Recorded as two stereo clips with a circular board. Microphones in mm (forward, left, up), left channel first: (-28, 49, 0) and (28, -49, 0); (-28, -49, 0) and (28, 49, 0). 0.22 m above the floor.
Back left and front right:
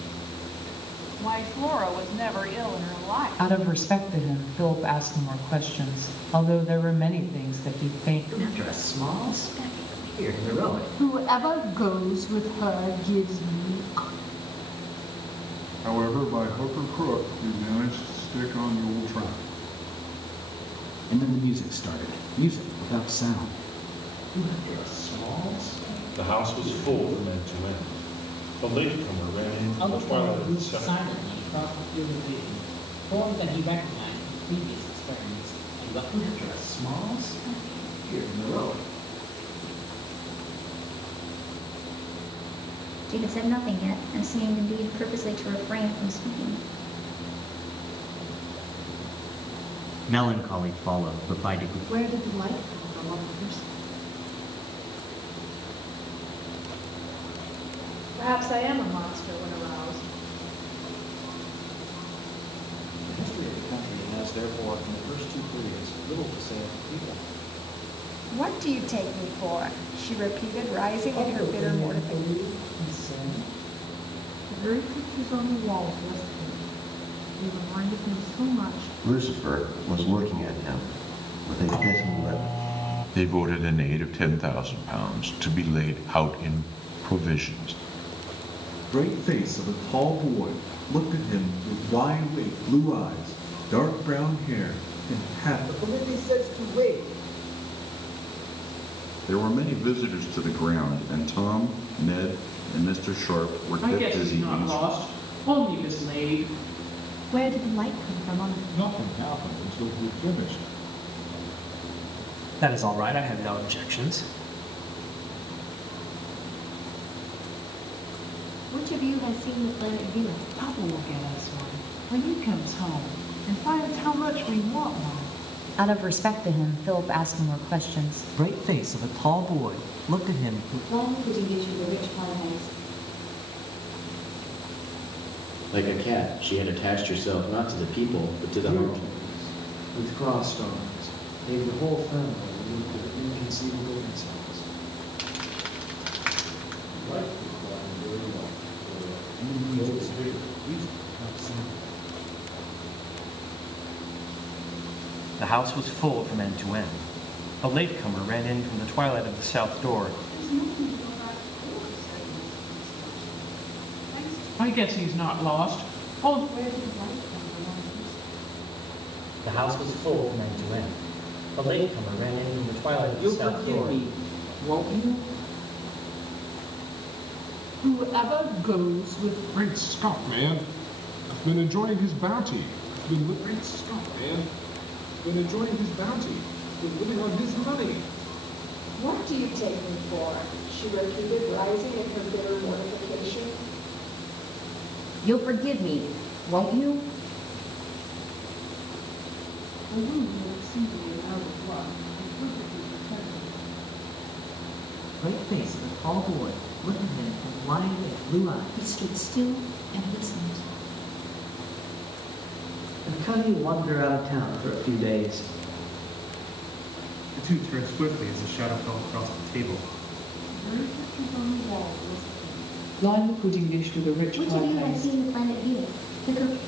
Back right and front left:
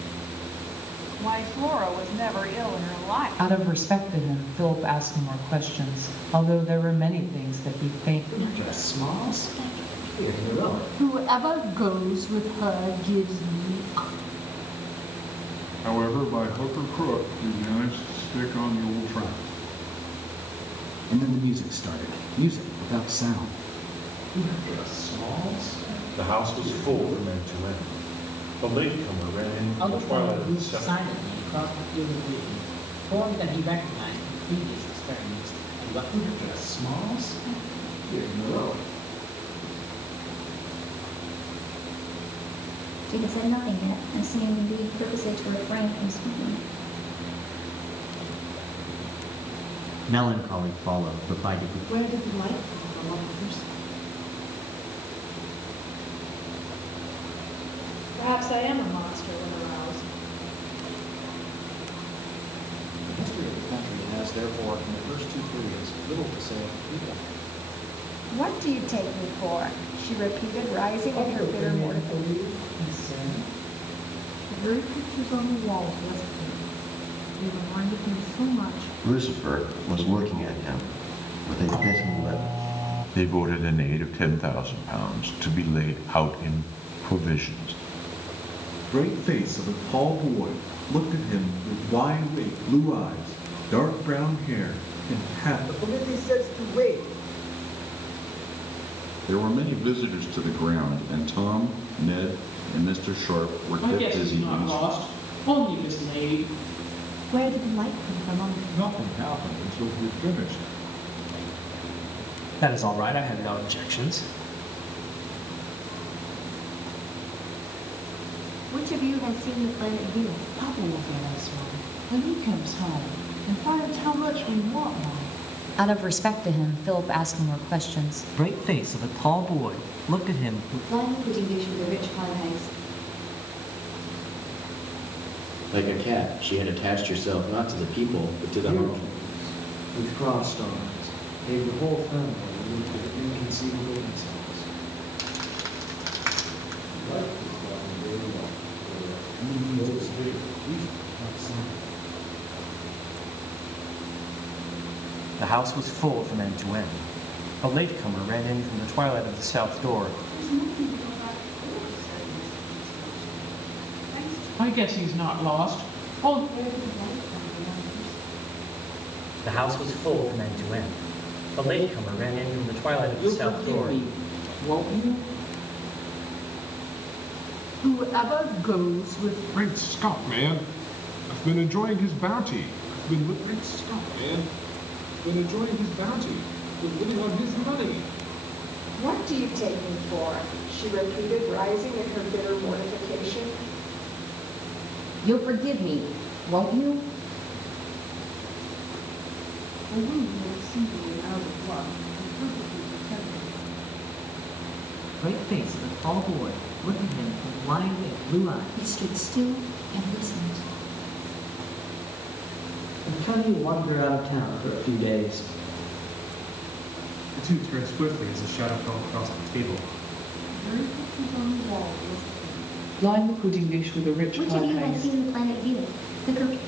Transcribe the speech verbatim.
Why, Flora was never ill in her life. Out of respect to him, Philip asked no more questions, although there were many things that he fainted. You're dressed small. Here, Marilla. Whoever goes with her gives me up. However, by hook or crook, we managed to stick on the old track. And then the music started. Music without sound. You're small. The house was full from end to end. A latecomer ran in on the twilight of the cellar. Silently across the field of vision, forms that he recognized from previous experiments, and what would address Smalls? Here in the road. He had said nothing yet, and seemed indeed purposely to refrain from speaking. Melancholy followed, but by degrees. Where did the light come from, officers? Perhaps I am a monster when aroused. The history of the country has, therefore, in the first two periods, little to say of the people. What do you take me for? She repeated, rising in her bitter mortification. The very pictures on the walls rested him. They reminded him so much. Lucifer was looking at him with a bitten lip. They voted an aid of ten thousand pounds to be laid out in provisions. The great face of a tall boy looked at him with wide-awake blue eyes, dark brown hair, and hat. The committee says to wait. There were many visitors to the ground, and Tom, Ned, and Mister Sharp were kept busy. I guess he's not lost. Only mislaid. Where did the light come from? Nothing happened until we finished. That is all right. I have no objections. Which of you has seen the planet Venus? Papa will get us one when he comes home and finds how much we want one. Out of respect to him, Philip asked no more questions. The bright face of a tall boy looked at him. Long did you wish the rich paradise? Like a cat, she had attached herself not to the people, but to the home. With crossed arms, gave the whole family a look of inconceivable insolence. Life was going very well. The old spirit, he's not seen. The house was full from end to end. A latecomer ran in from the twilight of the south door. There's nothing to go back for, said Mister I guess he's not lost. Oh, where did the light come from? The house was full from end to end. A latecomer ran in from the twilight of the You'll south door. Me, won't you? Whoever goes with... Great stuff, man. I've been enjoying his bounty. I've been with... Great stuff, man. Been enjoying his bounty, been living on his money. What do you take me for? She repeated, rising in her bitter mortification. You'll forgive me, won't you? A wound was exceedingly out of luck and perfectly protected. Great face of a tall boy looked at him with wide-awake blue eyes. He stood still and listened. Until you wander out of town for a few days. The two turned swiftly as the shadow fell across the table. There are pictures on the wall. Line the pudding dish with a rich Which of you has seen the planet Venus? The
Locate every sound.
1.2 s a woman speaking: 90° left, 1.3 m; by 3.3 s 25° right, 1.3 m
3.4 s a woman speaking: 80° left, 1.4 m
8.3 s a man speaking: 130° right, 3.5 m
11.0 s a woman speaking: 85° left, 1.5 m
15.8 s a man speaking: 70° right, 1.7 m
21.1 s a man speaking: 90° left, 1.9 m
24.3 s a man speaking: 120° left, 7 m
26.2 s a man speaking: 105° left, 5.5 m
29.8 s a man speaking: 105° left, 7.5 m
36.1 s a man speaking: 165° right, 8 m
43.1 s a woman speaking: 145° right, 3 m
50.1 s a man speaking: 30° left, 1.5 m
51.9 s a woman speaking: 105° right, 3 m
58.2 s a woman speaking: 120° right, 5.5 m
63.1 s a man speaking: 100° left, 4 m
68.3 s a woman speaking: 155° right, 1.0 m
71.2 s a woman speaking: 165° left, 6.5 m
74.5 s a woman speaking: 100° right, 2.5 m
79.0 s a man speaking: 15° right, 1.9 m
81.7 s a microwave: 80° left, 0.8 m
83.2 s a man speaking: 145° right, 0.9 m
88.9 s a man speaking: 175° left, 2.5 m
95.7 s a man speaking: 55° right, 4 m
99.3 s a man speaking: 75° left, 1.9 m
103.8 s a woman speaking: 125° right, 3 m
107.3 s a woman speaking: 40° left, 1.4 m
108.7 s a man speaking: 115° left, 3 m
112.6 s a man speaking: 100° right, 1.5 m
118.7 s a woman speaking: 125° left, 1.9 m
120.6 s a woman speaking: 55° left, 2 m
125.8 s a woman speaking: 30° right, 1.0 m
128.4 s a man speaking: 50° right, 1.1 m
130.9 s a woman speaking: 155° left, 9 m
135.7 s a man speaking: 90° left, 4 m
138.7 s a man speaking: 170° left, 4.5 m
145.2 s crumpling: 10° left, 1.9 m
146.9 s a man speaking: 165° right, 6.5 m
149.4 s a man speaking: 10° left, 2.0 m
155.4 s a man speaking: 55° left, 1.2 m
160.3 s a woman speaking: 80° left, 4 m
164.6 s a woman speaking: 65° left, 1.6 m
166.5 s a woman speaking: 130° right, 7.5 m
169.4 s a man speaking: 30° right, 4 m
173.2 s a woman speaking: 100° right, 3.5 m
177.8 s a woman speaking: 60° right, 2 m
179.6 s a man speaking: 50° right, 1.6 m
183.4 s a man speaking: 75° left, 3.5 m
188.9 s a woman speaking: 140° left, 6.5 m
195.2 s a woman speaking: 65° left, 1.8 m
199.9 s a woman speaking: 145° left, 9.5 m
205.2 s a man speaking: 165° left, 2 m
208.8 s a woman speaking: 95° left, 3 m
213.1 s a man speaking: 105° right, 3.5 m
217.4 s a man speaking: 5° left, 3 m
220.5 s a woman speaking: 90° left, 5 m
223.0 s a woman speaking: 135° left, 3.5 m
224.4 s a woman speaking: 160° left, 2.5 m